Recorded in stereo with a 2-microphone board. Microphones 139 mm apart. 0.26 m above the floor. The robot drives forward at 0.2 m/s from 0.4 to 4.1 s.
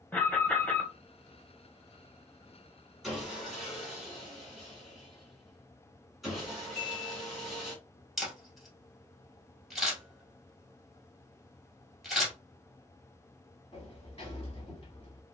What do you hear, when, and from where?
0.1 s an alarm: 10° left (ahead or behind), 0.8 m
3.0 s sawing: centre (ahead or behind), 1.3 m
6.8 s a chime: 10° left (ahead or behind), 1.9 m
8.2 s a camera shutter: centre (ahead or behind), 1.7 m
13.7 s a sliding door: 45° left (ahead or behind), 0.8 m